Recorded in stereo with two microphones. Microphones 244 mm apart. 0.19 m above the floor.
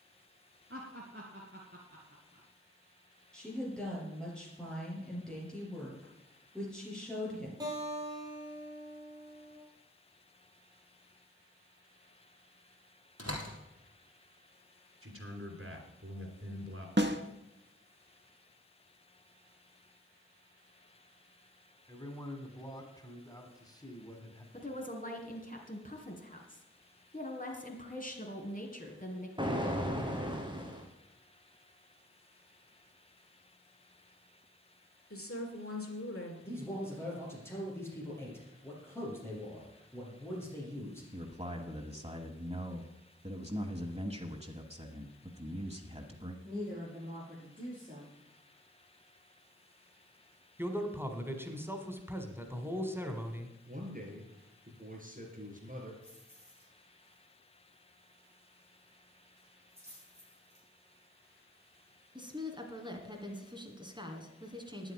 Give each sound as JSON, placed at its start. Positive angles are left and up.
{"t": 0.7, "sound": "laughter", "side_deg": -60, "distance_m": 2.0}
{"t": 3.3, "sound": "a woman speaking", "side_deg": 5, "distance_m": 4.5}
{"t": 7.6, "sound": "a guitar", "side_deg": -15, "distance_m": 5.0}
{"t": 13.2, "sound": "a door slam", "side_deg": -75, "distance_m": 3.5}
{"t": 15.0, "sound": "a man speaking", "side_deg": -60, "distance_m": 3.0}
{"t": 17.0, "sound": "a snare drum", "side_deg": -45, "distance_m": 0.9}
{"t": 21.9, "sound": "a man speaking", "side_deg": 15, "distance_m": 1.8}
{"t": 24.5, "sound": "a woman speaking", "side_deg": 35, "distance_m": 2.5}
{"t": 29.4, "sound": "an explosion", "side_deg": -20, "distance_m": 2.0}
{"t": 35.1, "sound": "a woman speaking", "side_deg": 65, "distance_m": 3.0}
{"t": 36.4, "sound": "a man speaking", "side_deg": 10, "distance_m": 5.0}
{"t": 41.1, "sound": "a man speaking", "side_deg": -25, "distance_m": 1.1}
{"t": 46.4, "sound": "a woman speaking", "side_deg": -20, "distance_m": 7.5}
{"t": 50.6, "sound": "a man speaking", "side_deg": -10, "distance_m": 1.5}
{"t": 53.7, "sound": "a man speaking", "side_deg": -35, "distance_m": 4.0}
{"t": 56.0, "sound": "keys jangling", "side_deg": -10, "distance_m": 7.5}
{"t": 62.1, "sound": "a woman speaking", "side_deg": -20, "distance_m": 2.0}